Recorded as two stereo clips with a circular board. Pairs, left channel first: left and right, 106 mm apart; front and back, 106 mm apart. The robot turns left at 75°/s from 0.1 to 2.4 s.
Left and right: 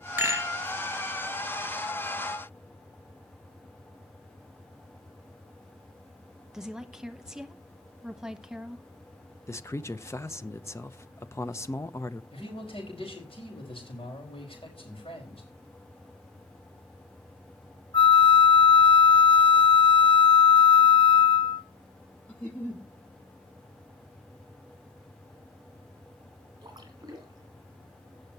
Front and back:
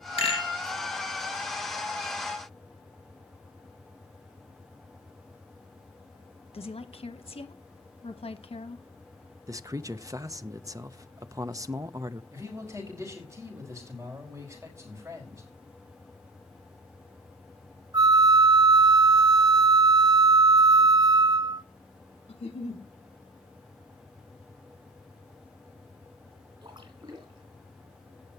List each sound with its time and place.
0.2 s a rattle: 20° right, 1.4 m; by 0.6 s 50° right, 1.4 m
6.5 s a woman speaking: 5° right, 1.1 m
9.5 s a man speaking: 140° left, 0.7 m
12.3 s a man speaking: 120° left, 5 m
17.9 s a flute: 130° left, 0.8 m
22.3 s a giggle: 15° left, 1.5 m
26.6 s a splash: 140° right, 3.5 m